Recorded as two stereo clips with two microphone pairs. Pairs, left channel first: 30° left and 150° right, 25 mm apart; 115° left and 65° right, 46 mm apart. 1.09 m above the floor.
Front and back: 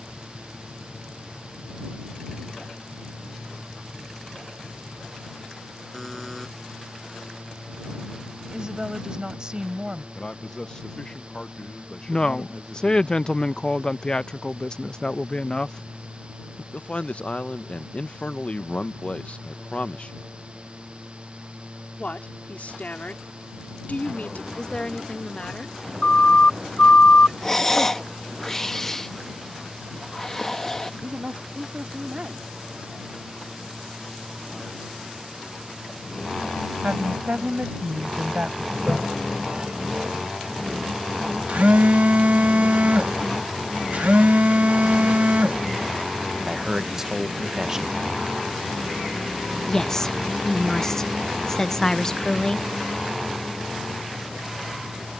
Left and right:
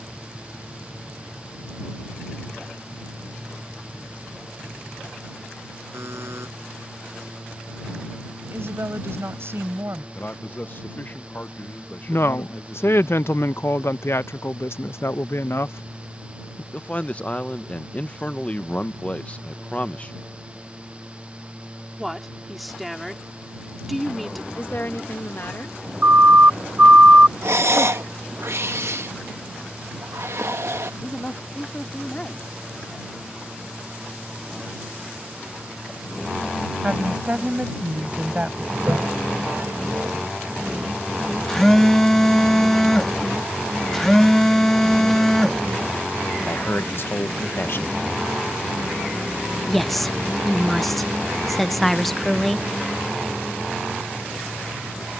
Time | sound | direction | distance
5.9 | a buzzer | 55° right | ?
8.5 | a woman speaking | 95° right | ?
10.2 | a man speaking | 80° left | ?
12.1 | a woman speaking | 85° left | ?
16.7 | a man speaking | 55° left | ?
22.0 | a woman speaking | 25° left | ?
24.6 | a woman speaking | 80° left | ?
26.0 | a siren | 25° right | ?
27.4 | breathing | 45° right | ?
31.0 | a man speaking | straight behind | ?
36.8 | a woman speaking | 130° right | ?
38.7 | a toilet flushing | 100° right | ?
41.5 | a phone buzzing | 165° right | ?
46.4 | a man speaking | 140° left | ?
49.7 | a woman speaking | 35° left | ?